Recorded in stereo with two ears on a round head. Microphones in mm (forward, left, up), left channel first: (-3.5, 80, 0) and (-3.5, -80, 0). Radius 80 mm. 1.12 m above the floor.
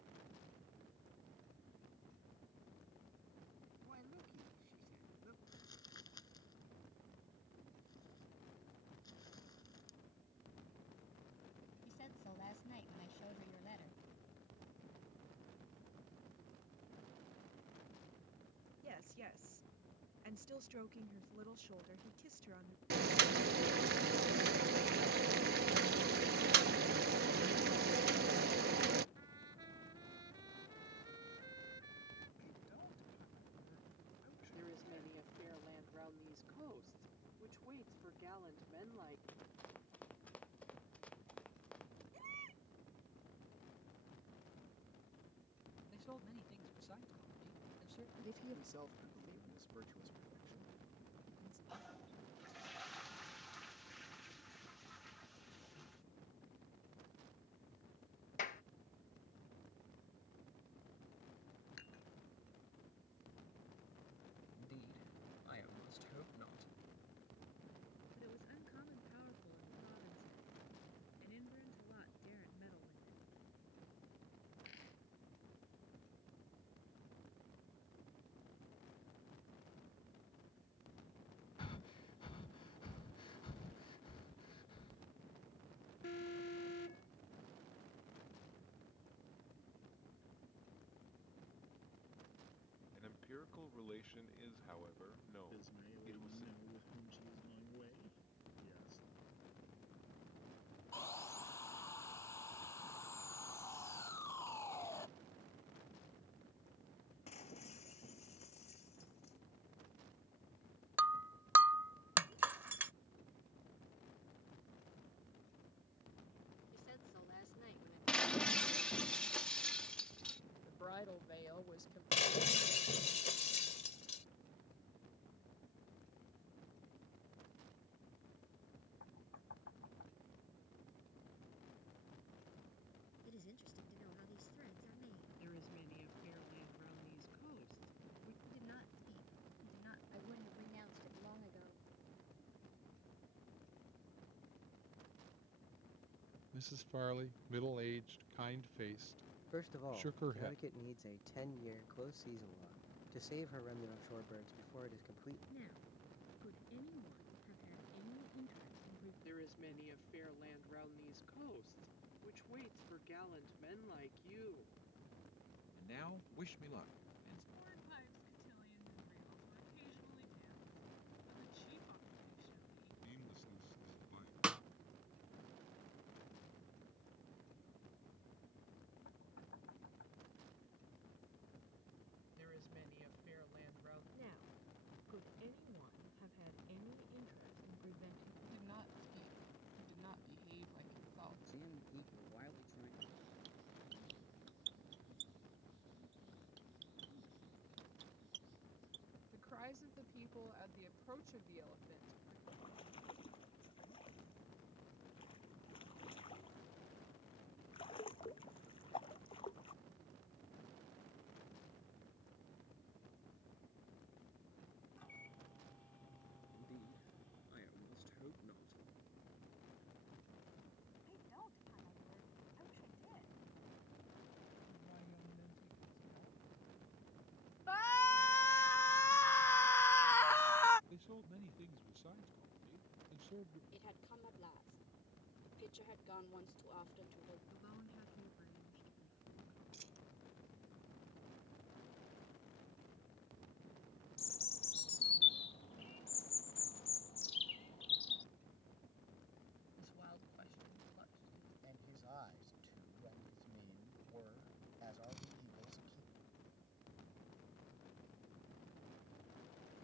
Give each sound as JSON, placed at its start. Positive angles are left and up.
{"t": 3.8, "sound": "a man speaking", "side_deg": -55}
{"t": 5.5, "sound": "crumpling", "side_deg": 20}
{"t": 11.8, "sound": "a woman speaking", "side_deg": 40}
{"t": 18.8, "sound": "a woman speaking", "side_deg": -50}
{"t": 22.9, "sound": "boiling", "side_deg": -60}
{"t": 29.1, "sound": "a trumpet", "side_deg": -20}
{"t": 32.4, "sound": "a woman speaking", "side_deg": 70}
{"t": 34.5, "sound": "a woman speaking", "side_deg": -20}
{"t": 39.3, "sound": "running footsteps", "side_deg": 10}
{"t": 42.1, "sound": "a baby crying", "side_deg": -40}
{"t": 45.9, "sound": "a man speaking", "side_deg": 0}
{"t": 48.2, "sound": "a man speaking", "side_deg": -25}
{"t": 51.7, "sound": "a toilet flushing", "side_deg": 0}
{"t": 58.4, "sound": "a clap", "side_deg": 45}
{"t": 61.8, "sound": "dishes clattering", "side_deg": 90}
{"t": 64.5, "sound": "a man speaking", "side_deg": 70}
{"t": 68.2, "sound": "a woman speaking", "side_deg": 80}
{"t": 74.7, "sound": "a dropped coin", "side_deg": 70}
{"t": 81.6, "sound": "breathing", "side_deg": 25}
{"t": 86.0, "sound": "an alarm", "side_deg": 60}
{"t": 93.0, "sound": "a man speaking", "side_deg": 5}
{"t": 95.5, "sound": "a man speaking", "side_deg": 45}
{"t": 100.9, "sound": "sawing", "side_deg": 15}
{"t": 107.3, "sound": "breaking glass", "side_deg": 40}
{"t": 111.0, "sound": "breaking glass", "side_deg": -10}
{"t": 116.7, "sound": "a woman speaking", "side_deg": 75}
{"t": 118.1, "sound": "breaking glass", "side_deg": 5}
{"t": 120.7, "sound": "a woman speaking", "side_deg": 20}
{"t": 122.1, "sound": "breaking glass", "side_deg": 40}
{"t": 129.0, "sound": "knocking", "side_deg": 85}
{"t": 133.2, "sound": "a woman speaking", "side_deg": 45}
{"t": 135.4, "sound": "a woman speaking", "side_deg": 50}
{"t": 138.5, "sound": "a woman speaking", "side_deg": 90}
{"t": 140.1, "sound": "a woman speaking", "side_deg": -55}
{"t": 146.5, "sound": "a man speaking", "side_deg": -40}
{"t": 149.5, "sound": "a man speaking", "side_deg": 20}
{"t": 155.5, "sound": "a woman speaking", "side_deg": 65}
{"t": 159.2, "sound": "a woman speaking", "side_deg": 60}
{"t": 165.8, "sound": "a man speaking", "side_deg": 60}
{"t": 167.5, "sound": "a woman speaking", "side_deg": 70}
{"t": 173.0, "sound": "a man speaking", "side_deg": 70}
{"t": 174.4, "sound": "a snare drum", "side_deg": -5}
{"t": 179.1, "sound": "knocking", "side_deg": 70}
{"t": 182.4, "sound": "a woman speaking", "side_deg": -75}
{"t": 184.1, "sound": "a woman speaking", "side_deg": -85}
{"t": 188.4, "sound": "a woman speaking", "side_deg": -25}
{"t": 191.5, "sound": "a man speaking", "side_deg": 15}
{"t": 193.0, "sound": "a squeak", "side_deg": -70}
{"t": 199.3, "sound": "a woman speaking", "side_deg": -15}
{"t": 202.5, "sound": "a splash", "side_deg": 30}
{"t": 215.0, "sound": "a microwave", "side_deg": 10}
{"t": 216.5, "sound": "a man speaking", "side_deg": 55}
{"t": 221.1, "sound": "a woman speaking", "side_deg": 15}
{"t": 224.7, "sound": "a woman speaking", "side_deg": 55}
{"t": 227.7, "sound": "a shout", "side_deg": 15}
{"t": 230.9, "sound": "a man speaking", "side_deg": -35}
{"t": 233.7, "sound": "a woman speaking", "side_deg": 35}
{"t": 237.5, "sound": "a woman speaking", "side_deg": 85}
{"t": 239.7, "sound": "a dropped coin", "side_deg": -35}
{"t": 244.2, "sound": "a bird", "side_deg": 35}
{"t": 249.8, "sound": "a woman speaking", "side_deg": 60}
{"t": 251.6, "sound": "a man speaking", "side_deg": -25}
{"t": 255.0, "sound": "a drill", "side_deg": 0}